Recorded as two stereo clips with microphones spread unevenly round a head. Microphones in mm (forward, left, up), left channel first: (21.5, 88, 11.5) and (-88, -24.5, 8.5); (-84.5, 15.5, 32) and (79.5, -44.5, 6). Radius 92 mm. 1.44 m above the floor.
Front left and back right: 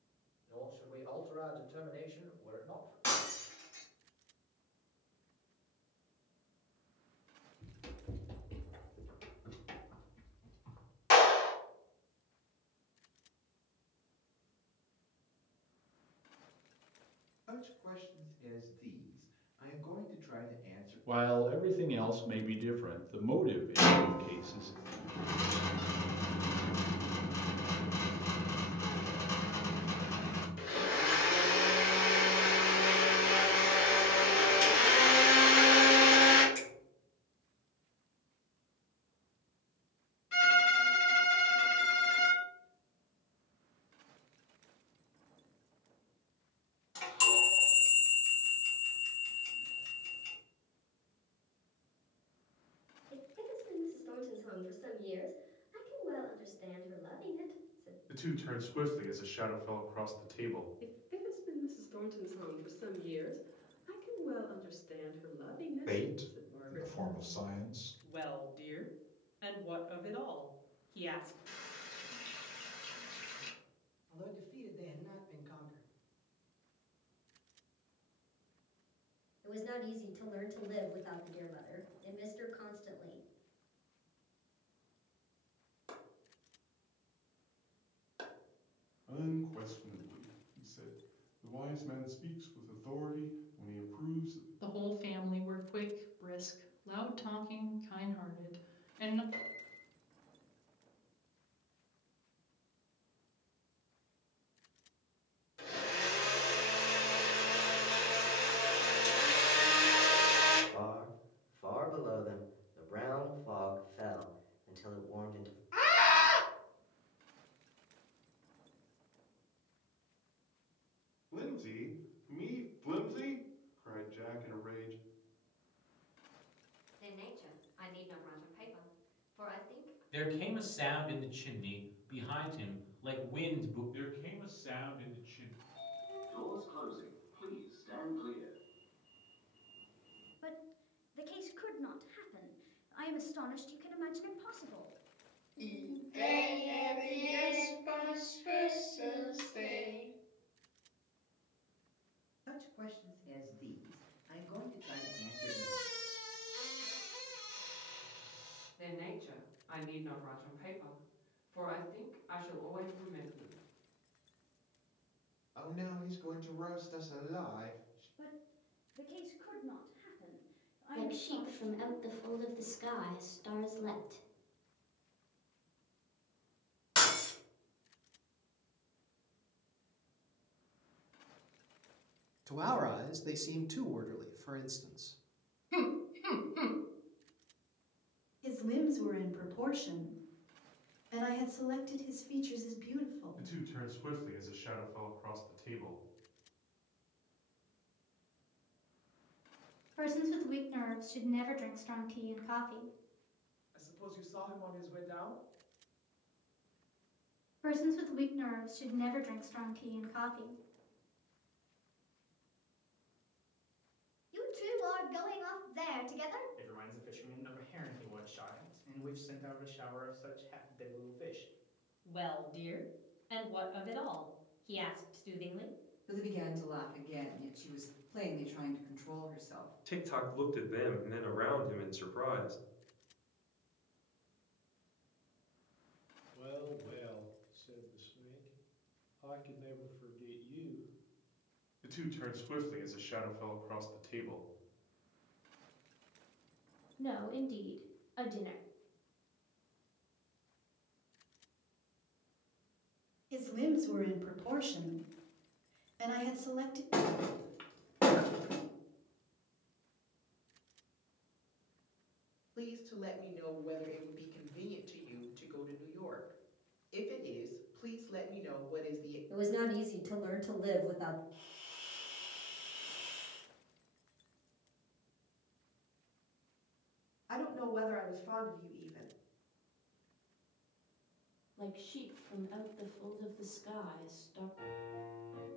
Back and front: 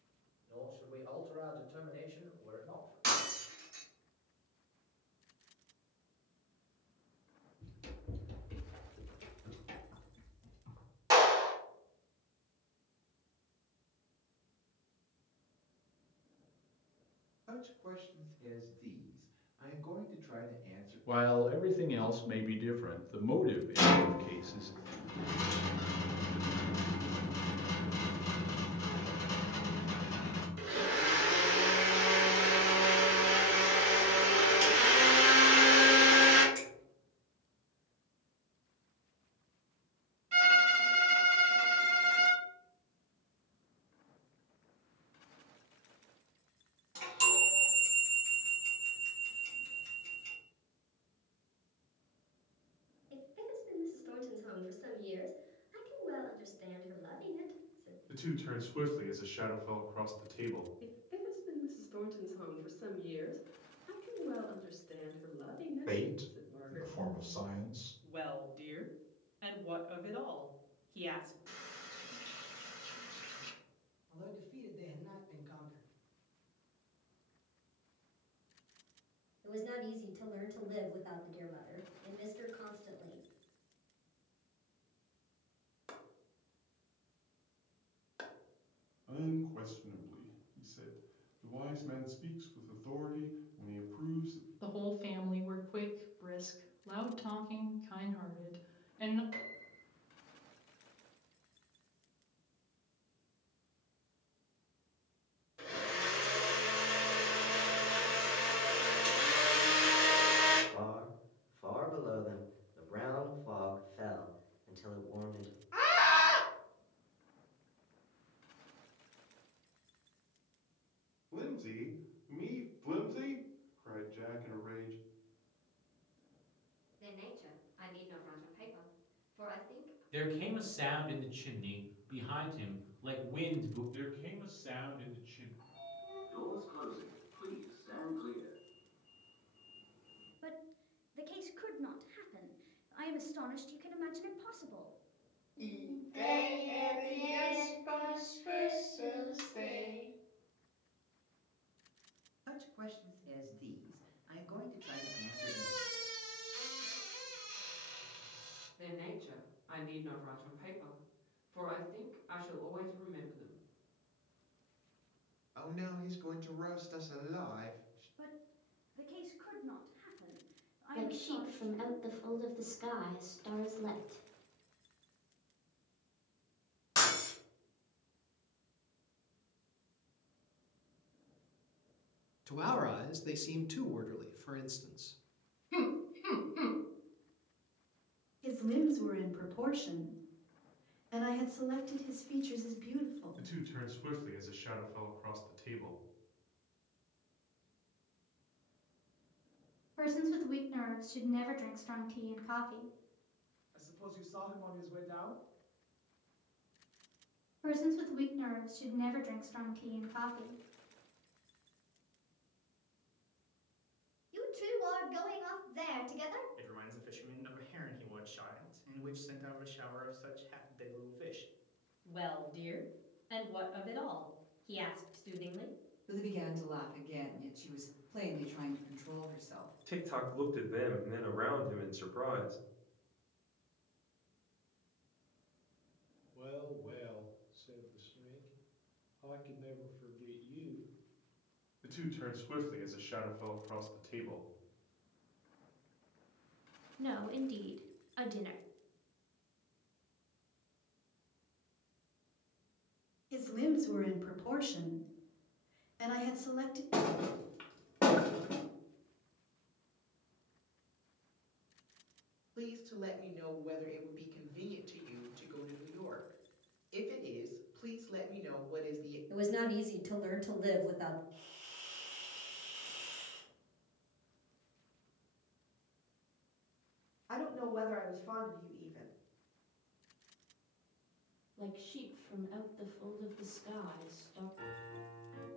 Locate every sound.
0.5 s a man speaking: 15° left, 1.1 m; by 2.9 s 55° left, 2.5 m
3.0 s breaking glass: 25° right, 0.8 m
7.6 s running footsteps: 65° right, 1.5 m; by 10.8 s 45° left, 3 m
11.1 s a clap: 55° left, 1.8 m
17.5 s a man speaking: 55° left, 1.3 m
21.1 s a man speaking: 170° right, 0.7 m
23.8 s a rattle: 110° left, 0.6 m
30.6 s a blender: 15° left, 1.2 m
36.5 s a finger snap: 50° left, 1.9 m
40.3 s a violin: 35° left, 1.4 m
47.0 s a chime: 30° left, 1.5 m
53.1 s a woman speaking: 55° right, 1.0 m
58.1 s a man speaking: 45° left, 1.5 m
60.8 s a woman speaking: 75° left, 1.3 m
65.9 s a man speaking: 65° left, 1.7 m
68.0 s a woman speaking: 20° left, 0.8 m
71.5 s a running tap: 60° left, 0.9 m
74.1 s a man speaking: 40° left, 1.7 m
79.4 s a woman speaking: 35° left, 1.5 m
85.9 s chopping: 120° right, 0.7 m
89.1 s a man speaking: 45° right, 1.1 m
94.6 s a woman speaking: 75° left, 0.8 m
99.3 s a piano: 15° right, 1.0 m
105.6 s a blender: 65° left, 1.9 m
110.7 s a man speaking: 75° left, 1.0 m
115.7 s a scream: 85° left, 1.0 m
121.3 s a man speaking: 45° left, 1.6 m
127.0 s a woman speaking: 40° left, 1.9 m
130.1 s a man speaking: 30° left, 1.6 m
133.9 s a man speaking: 35° left, 0.8 m
135.6 s a sliding door: 85° left, 1.6 m
140.4 s a woman speaking: 20° left, 0.5 m
145.6 s singing: 80° left, 0.6 m
149.4 s a ringtone: 20° left, 1.4 m
152.5 s a man speaking: 5° right, 0.7 m
154.8 s a squeak: 15° right, 1.1 m
158.8 s a woman speaking: 15° left, 1.2 m
165.6 s a man speaking: 15° right, 0.9 m
168.2 s a woman speaking: 10° right, 0.6 m
170.9 s a woman speaking: 65° left, 1.2 m
176.9 s breaking glass: 100° left, 0.8 m
182.5 s a man speaking: 155° left, 0.6 m
185.7 s laughter: 115° left, 0.8 m
188.4 s a woman speaking: 60° left, 1.3 m
193.4 s a man speaking: 30° right, 1.1 m
200.0 s a woman speaking: 90° left, 1.3 m
203.7 s a woman speaking: 55° left, 1.1 m
207.6 s a woman speaking: 45° left, 1.3 m
214.3 s a woman speaking: 20° left, 1.0 m
216.6 s a man speaking: 35° right, 0.8 m
222.1 s a woman speaking: 90° left, 1.5 m
226.1 s a woman speaking: 35° left, 1.0 m
229.9 s a man speaking: 60° left, 0.8 m
236.3 s a man speaking: 85° left, 1.2 m
241.8 s a man speaking: 80° left, 1.3 m
247.0 s a woman speaking: 30° right, 0.6 m
253.3 s a woman speaking: 170° right, 0.6 m
256.9 s a thud: 110° left, 0.7 m
262.6 s a woman speaking: 10° left, 0.9 m
269.3 s a woman speaking: 65° right, 0.8 m
271.3 s a hiss: 10° left, 1.4 m
277.3 s a woman speaking: 80° left, 1.8 m
281.6 s a woman speaking: 45° left, 1.1 m
284.6 s a piano: 35° right, 1.0 m